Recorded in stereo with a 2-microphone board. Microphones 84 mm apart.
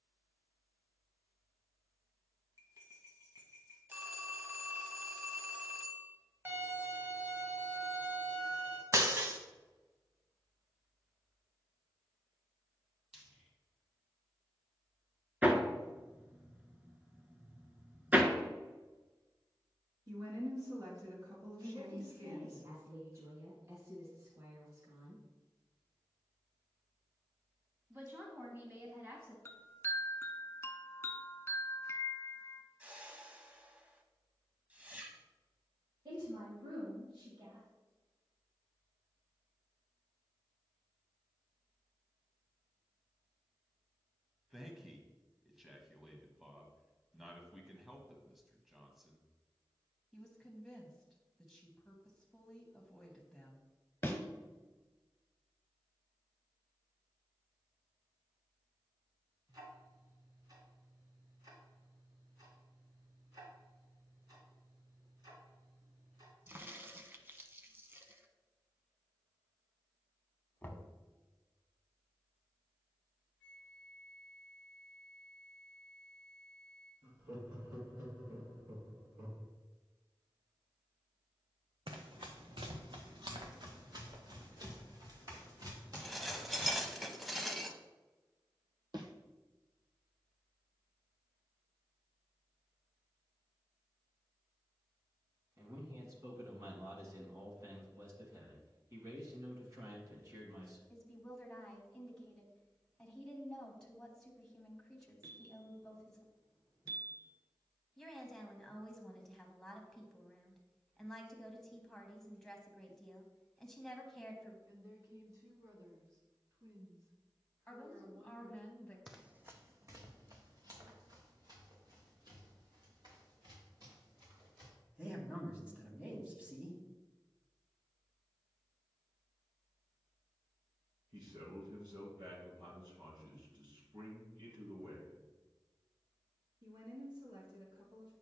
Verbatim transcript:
He went in and selected a couple of shaggy skins. Say? Asked Lady Juliet as soon as the squire was gone. But John Hornby may have had access. Into my room, she gasped. Thank he, ejaculated Bob. Not if we can help it, Mister Johnson. He was convinced that she purposefully avoided them. And when he had spoken of my lot as in all fens west of heaven, he raised a note of triumph and cheered my soul. His bewildered eyes indicated that he didn't know to what superhuman creatures he owed both his life. Your Aunt Ellen always wanted to have a lot of people around, and liked to go to tea parties and dress a great deal, and she never cared for... And there came two brothers, twins. Are those our men that... They have numbers instead of names, you see. He settled himself back upon his haunches to spring into the wagon. He went in and selected a couple of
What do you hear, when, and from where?
2.6 s cutlery clinking: 45° right (ahead or behind), 1.1 m
3.9 s a phone ringing: 20° right (ahead or behind), 0.9 m
6.5 s a violin: 25° right (ahead or behind), 1.1 m
8.9 s breaking glass: 40° right (ahead or behind), 0.8 m
13.1 s frying: 5° right (ahead or behind), 2 m
15.4 s hammering: 20° right (ahead or behind), 0.8 m
20.1 s a woman speaking: 50° right (ahead or behind), 3 m
21.6 s a woman speaking: 35° right (ahead or behind), 3 m
27.9 s a woman speaking: 30° right (ahead or behind), 1.8 m
29.4 s a chime: 30° left (ahead or behind), 0.6 m
32.8 s a whoosh: 15° right (ahead or behind), 0.7 m
36.0 s a woman speaking: 70° right (ahead or behind), 3.5 m
44.5 s a man speaking: 5° right (ahead or behind), 1.0 m
50.1 s a woman speaking: 5° left (ahead or behind), 1.0 m
54.0 s a thud: 25° left (ahead or behind), 1.1 m
59.5 s ticking: 55° right (ahead or behind), 2.5 m
66.5 s a crack: 25° right (ahead or behind), 0.6 m
70.6 s knocking: 25° left (ahead or behind), 0.8 m
73.4 s a flute: 15° left (ahead or behind), 1.3 m
77.0 s laughter: 55° right (ahead or behind), 3 m
81.9 s running footsteps: 80° right, 0.9 m; by 86.7 s 45° right (ahead or behind), 3 m
85.9 s dishes clattering: centre (ahead or behind), 0.7 m
88.9 s a thud: 60° right (ahead or behind), 1.2 m
95.6 s a man speaking: 40° right (ahead or behind), 2.0 m
100.9 s a woman speaking: 5° left (ahead or behind), 1.2 m
105.2 s a bell: 50° right (ahead or behind), 1.0 m
108.0 s a woman speaking: 5° left (ahead or behind), 1.1 m
114.7 s a woman speaking: 40° right (ahead or behind), 2 m
117.7 s a woman speaking: 15° left (ahead or behind), 1.5 m
119.1 s running footsteps: centre (ahead or behind), 0.6 m; by 124.7 s 60° right (ahead or behind), 5.5 m
125.0 s a man speaking: 15° right (ahead or behind), 1.5 m
131.1 s a man speaking: 65° right (ahead or behind), 2.5 m
136.6 s a woman speaking: 60° right (ahead or behind), 3.5 m